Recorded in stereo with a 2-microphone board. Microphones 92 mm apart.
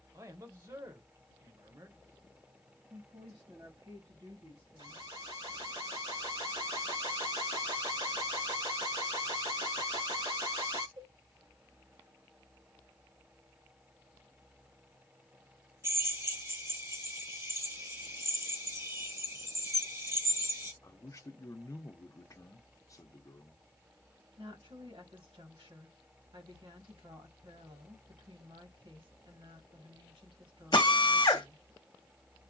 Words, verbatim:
I am observed, he murmured. We policemen are paid to do these things. I wish that your Numa would return, said the girl. Naturally, at this juncture, I began to draw a parallel between my case and that of an ancient historical person.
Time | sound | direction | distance
0.1 | a man speaking | 35° right (ahead or behind) | 1.1 m
2.9 | a woman speaking | 60° right (ahead or behind) | 1.4 m
4.8 | an alarm | 60° right (ahead or behind) | 2.0 m
11.0 | a cowbell | 85° right | 1.8 m
15.8 | a drill | 30° right (ahead or behind) | 0.9 m
20.8 | a man speaking | 35° left (ahead or behind) | 0.6 m
24.4 | a woman speaking | 65° right (ahead or behind) | 1.6 m
30.7 | a drill | 55° left (ahead or behind) | 0.9 m